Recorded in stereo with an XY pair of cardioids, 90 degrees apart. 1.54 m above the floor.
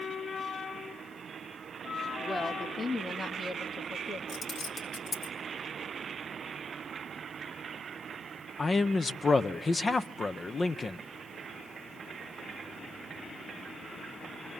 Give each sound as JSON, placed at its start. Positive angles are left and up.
{"t": 2.2, "sound": "a woman speaking", "azimuth_deg": 30, "distance_m": 2.0}
{"t": 4.3, "sound": "keys jangling", "azimuth_deg": 60, "distance_m": 2.5}
{"t": 8.6, "sound": "a man speaking", "azimuth_deg": 35, "distance_m": 0.9}